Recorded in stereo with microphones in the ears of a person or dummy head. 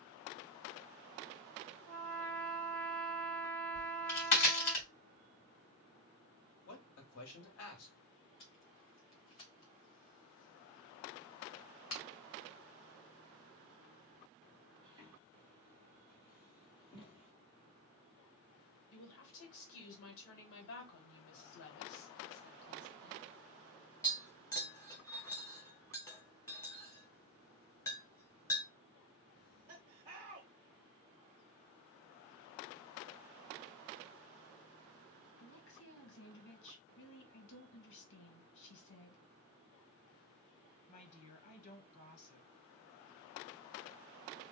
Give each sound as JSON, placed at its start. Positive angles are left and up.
{"t": 1.9, "sound": "a trumpet", "side_deg": -55, "distance_m": 0.9}
{"t": 3.8, "sound": "a crack", "side_deg": 50, "distance_m": 1.6}
{"t": 6.7, "sound": "a man speaking", "side_deg": 80, "distance_m": 1.3}
{"t": 8.4, "sound": "tape being pulled", "side_deg": 30, "distance_m": 0.7}
{"t": 14.8, "sound": "footsteps", "side_deg": -20, "distance_m": 1.5}
{"t": 18.9, "sound": "a woman speaking", "side_deg": 75, "distance_m": 1.4}
{"t": 24.0, "sound": "tapping", "side_deg": 15, "distance_m": 0.5}
{"t": 29.4, "sound": "laughter", "side_deg": -45, "distance_m": 1.1}
{"t": 35.4, "sound": "a woman speaking", "side_deg": 70, "distance_m": 1.6}
{"t": 40.9, "sound": "a woman speaking", "side_deg": 50, "distance_m": 1.0}